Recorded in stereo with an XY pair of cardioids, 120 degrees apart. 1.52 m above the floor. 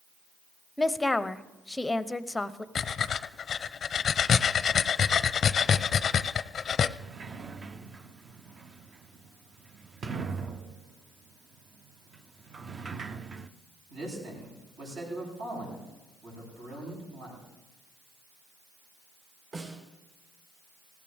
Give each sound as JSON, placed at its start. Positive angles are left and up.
{"t": 0.8, "sound": "a woman speaking", "azimuth_deg": 10, "distance_m": 0.7}
{"t": 2.8, "sound": "breathing", "azimuth_deg": 40, "distance_m": 0.5}
{"t": 7.0, "sound": "a sliding door", "azimuth_deg": -35, "distance_m": 0.7}
{"t": 13.9, "sound": "a man speaking", "azimuth_deg": -70, "distance_m": 9.5}
{"t": 19.5, "sound": "a snare drum", "azimuth_deg": -50, "distance_m": 5.0}